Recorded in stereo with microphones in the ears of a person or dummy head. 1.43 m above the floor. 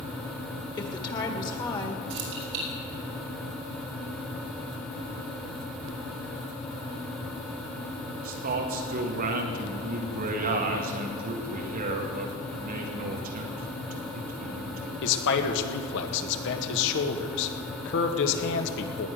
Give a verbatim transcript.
If the tide was high, his thoughts still ran through blue-gray eyes and droopy hair, but made no attempt to continue. His fighter's reflexes bent his shoulders, curved his hands before,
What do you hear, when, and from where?
0.7 s a woman speaking: 30° left (ahead or behind), 2 m
2.1 s keys jangling: 80° right, 4 m
8.2 s a man speaking: 50° right (ahead or behind), 2.5 m
15.0 s a man speaking: 70° left (ahead or behind), 1.9 m